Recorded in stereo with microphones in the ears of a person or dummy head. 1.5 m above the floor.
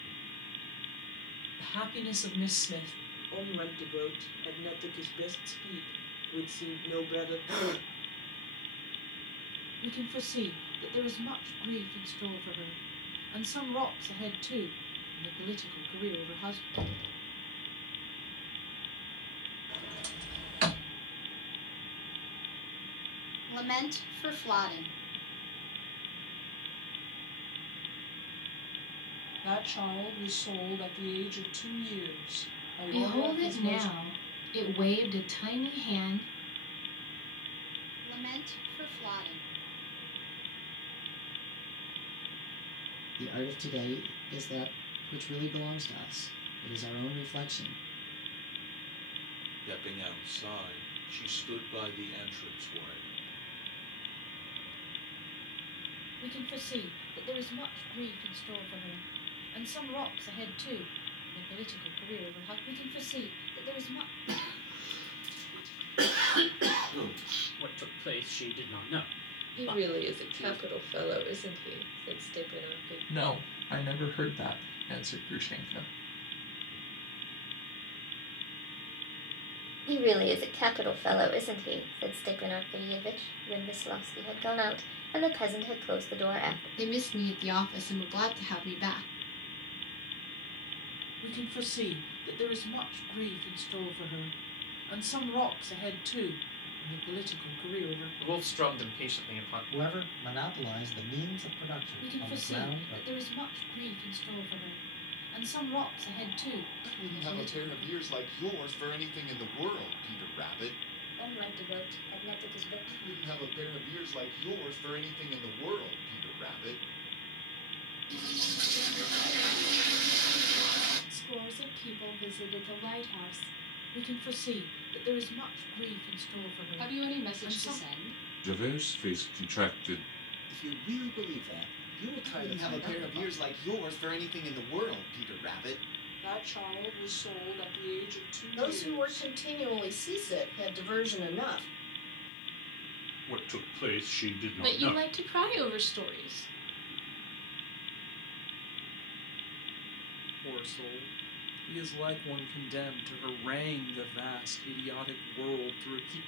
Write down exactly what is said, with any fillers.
The happiness of Miss Smith. On went the boat, and Ned took his best speed, which seemed no better. We can foresee that there is much grief in store for her, and some rocks ahead too, in the political career of her husband. Lament for Flodden. That child was sold at the age of two years. Behold it now. It waved a tiny hand. Lament for Flodden. The art of today is that which really belongs to us. It is our own reflection. Stepping outside, she stood by the entranceway. We can foresee that there is much grief in store for her, and some rocks ahead too, in the political career of her husband. We can foresee that there is much... What took place she did not know. He but really is a capital fellow, isn't he? Said Stepanaki. No, I never heard that, answered Grushenka. He really is a capital fellow, isn't he? Said Stepan Arkadyevich, when Veslovsky had gone out, and the peasant had closed the door after. They missed me at the office and were glad to have me back. We can foresee that there is much grief in store for her, and some rocks ahead too, in the political career of her. The wolf strummed impatiently upon whoever monopolized the means of production. We can foresee that there is much grief in store for her, and some rocks ahead too. I wouldn't have a pair of ears like yours for anything in the world, Peter Rabbit. On went the boat, and Ned took his best. I wouldn't have a pair of ears like yours for anything in the world, Peter Rabbit. Scores of people visited the lighthouse. We can foresee that there is much grief in store for her. Have you any message to send? Javert's face contracted. If you really believe that, you will try to have a pair of ears like yours for anything in the world, Peter Rabbit. That child was sold at the age of two Those years. Who were continually seasick had diversion enough. What took place she did not know. But you know. Like to cry over stories. Poor soul. He is like one condemned to harangue the vast, idiotic world through a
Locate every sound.
1.6 s a woman speaking: 50° left (ahead or behind), 1.1 m
3.3 s a woman speaking: 60° left (ahead or behind), 0.9 m
7.5 s a gasp: 15° right (ahead or behind), 0.7 m
9.8 s a woman speaking: 90° right, 0.6 m
16.7 s knocking: 65° right (ahead or behind), 0.8 m
19.7 s a sliding door: 40° right (ahead or behind), 0.7 m
23.5 s a woman speaking: 55° left (ahead or behind), 0.8 m
29.4 s a woman speaking: 50° left (ahead or behind), 1.3 m
32.9 s a woman speaking: 45° left (ahead or behind), 1.3 m
38.0 s a woman speaking: 40° right (ahead or behind), 0.6 m
43.2 s a man speaking: 50° left (ahead or behind), 1.3 m
49.7 s a man speaking: 35° right (ahead or behind), 0.7 m
56.2 s a woman speaking: 5° left (ahead or behind), 0.8 m
62.7 s a woman speaking: 75° left (ahead or behind), 1.0 m
64.3 s a cough: 70° right (ahead or behind), 0.7 m
67.6 s a man speaking: 60° left (ahead or behind), 0.8 m
69.6 s a woman speaking: 35° right (ahead or behind), 0.9 m
73.1 s a woman speaking: 50° left (ahead or behind), 1.3 m
79.9 s a woman speaking: 15° right (ahead or behind), 0.8 m
86.8 s a woman speaking: 55° left (ahead or behind), 1.3 m
91.2 s a woman speaking: 55° left (ahead or behind), 0.9 m
98.2 s a man speaking: 40° left (ahead or behind), 0.9 m
99.7 s a man speaking: 25° left (ahead or behind), 1.0 m
102.0 s a woman speaking: 40° left (ahead or behind), 1.1 m
106.8 s a man speaking: 35° left (ahead or behind), 0.7 m
111.2 s a woman speaking: 65° left (ahead or behind), 1.1 m
112.9 s a man speaking: 10° right (ahead or behind), 0.7 m
118.1 s a toilet flushing: 55° right (ahead or behind), 0.6 m
121.1 s a woman speaking: 55° left (ahead or behind), 1.3 m
123.9 s a woman speaking: 75° left (ahead or behind), 1.0 m
126.8 s a woman speaking: 30° right (ahead or behind), 1.1 m
128.4 s a man speaking: 50° left (ahead or behind), 1.3 m
130.5 s a man speaking: 85° right, 0.8 m
132.2 s a man speaking: 55° left (ahead or behind), 1.3 m
136.2 s a woman speaking: 55° left (ahead or behind), 0.9 m
138.6 s a woman speaking: 60° left (ahead or behind), 1.1 m
143.3 s a man speaking: 45° left (ahead or behind), 0.7 m
144.6 s a woman speaking: 60° right (ahead or behind), 0.5 m
150.4 s a woman speaking: 50° left (ahead or behind), 0.5 m